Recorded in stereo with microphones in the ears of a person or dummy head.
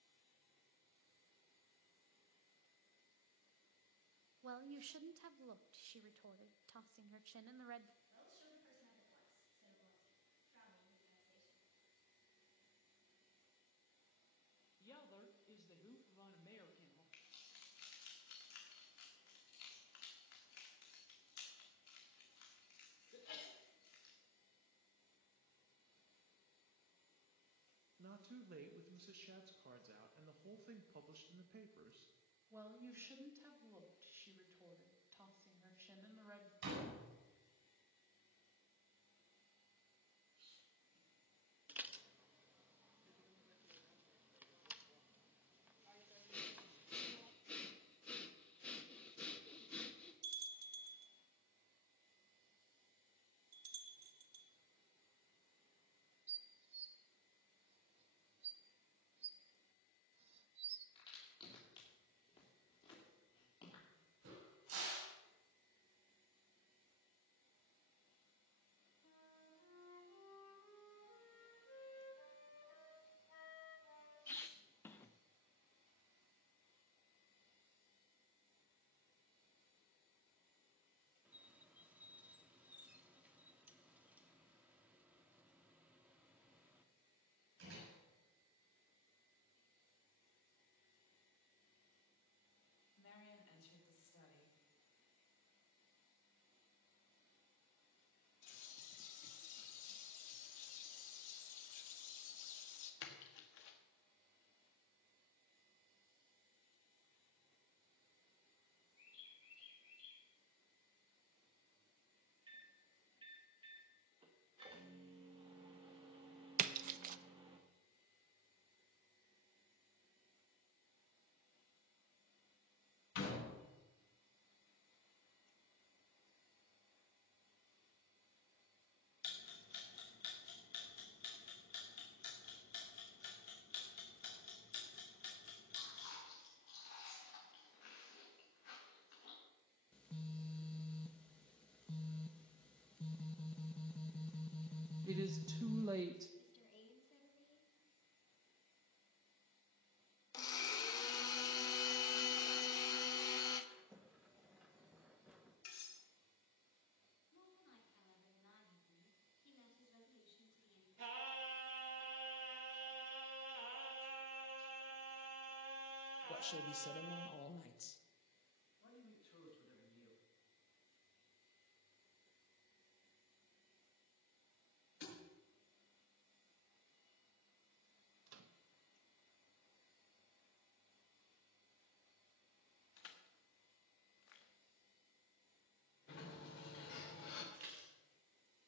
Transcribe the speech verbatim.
Well, you shouldn't have looked, she retorted, tossing her chin in the red... Well, show the first method twice, said Oblonsky, frowning with vexation. The other is the Who von American. Not too late with Missus Schatz's cards out and the whole thing published in the papers. Well, you shouldn't have looked, she retorted, tossing her chin in the red... Marian entered the study. It is too late. Mister Ames intervened. Moronites, however, did not intervene. He met his resolution to the end. What shall be said among all knights? Why do you make toast with every meal?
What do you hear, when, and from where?
4.4 s a woman speaking: 70° right (ahead or behind), 0.5 m
8.1 s a woman speaking: 70° right (ahead or behind), 7 m
14.8 s a woman speaking: 20° left (ahead or behind), 1.3 m
17.1 s keys jangling: 60° left (ahead or behind), 1.6 m
23.1 s a sneeze: 65° left (ahead or behind), 3 m
28.0 s a woman speaking: 50° right (ahead or behind), 1.3 m
32.5 s a woman speaking: 15° right (ahead or behind), 2.5 m
36.6 s a door slam: 75° right (ahead or behind), 7 m
40.4 s a squeak: 55° right (ahead or behind), 5.5 m
41.7 s dishes clattering: 10° right (ahead or behind), 0.7 m
46.3 s breathing: 5° left (ahead or behind), 1.0 m
50.2 s a bell: 50° right (ahead or behind), 1.6 m
56.3 s dishes clattering: 35° right (ahead or behind), 0.9 m
61.0 s a crack: 30° left (ahead or behind), 3 m
64.2 s a crack: 85° right, 6 m
69.0 s a flute: 75° left (ahead or behind), 6.5 m
74.3 s a squeak: 15° left (ahead or behind), 0.6 m
81.2 s a squeak: 10° right (ahead or behind), 1.2 m
87.6 s a door slam: 60° right (ahead or behind), 7 m
93.0 s a woman speaking: 85° left, 4.5 m
98.4 s a bird: 50° left (ahead or behind), 1.8 m
103.0 s a splash: 75° left (ahead or behind), 1.7 m
109.0 s a bird: 80° left, 4 m
112.5 s a microwave: 25° right (ahead or behind), 1.3 m
116.6 s a splash: 50° right (ahead or behind), 0.6 m
123.2 s a door slam: 75° left (ahead or behind), 6.5 m
129.2 s ticking: 55° left (ahead or behind), 2 m
135.8 s chewing: 65° left (ahead or behind), 5 m
139.9 s a phone buzzing: 5° left (ahead or behind), 0.6 m
145.1 s a woman speaking: 20° right (ahead or behind), 0.7 m
146.4 s a woman speaking: 35° left (ahead or behind), 2 m
150.3 s a blender: 20° left (ahead or behind), 1.1 m
153.7 s a sliding door: 5° right (ahead or behind), 1.2 m
155.7 s cutlery clinking: 60° left (ahead or behind), 4 m
157.3 s a woman speaking: 80° left, 4 m
161.0 s singing: 60° right (ahead or behind), 1.5 m
166.3 s a woman speaking: 35° left (ahead or behind), 0.8 m
168.8 s a man speaking: 75° left (ahead or behind), 5.5 m
175.0 s a thud: 70° left (ahead or behind), 6 m
178.3 s a microwave: 75° right (ahead or behind), 0.7 m
183.0 s crushing: 80° left, 1.2 m
186.1 s a sliding door: 70° left (ahead or behind), 3 m
187.5 s dishes clattering: 50° right (ahead or behind), 2 m